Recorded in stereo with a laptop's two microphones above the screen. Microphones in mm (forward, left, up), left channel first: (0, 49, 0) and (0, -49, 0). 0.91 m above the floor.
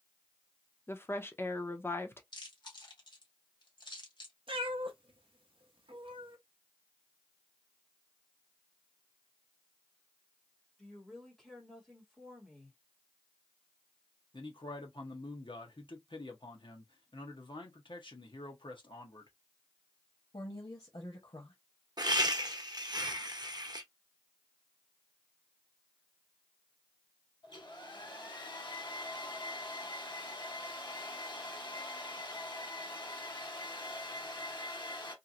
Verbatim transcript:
The fresh air revived. Do you really care nothing for me? Then he cried upon the moon god, who took pity upon him, and under divine protection the hero pressed onward. Cornelius uttered a cry.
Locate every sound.
0.9 s a woman speaking: 25° left (ahead or behind), 0.5 m
2.3 s chewing: 55° left (ahead or behind), 1.1 m
4.5 s a cat meowing: 65° right (ahead or behind), 0.6 m
10.8 s a woman speaking: centre (ahead or behind), 1.4 m
14.3 s a man speaking: 55° left (ahead or behind), 0.7 m
20.3 s a woman speaking: 60° left (ahead or behind), 0.9 m
22.0 s laughter: 45° right (ahead or behind), 0.7 m
27.4 s a hair dryer: 55° left (ahead or behind), 1.0 m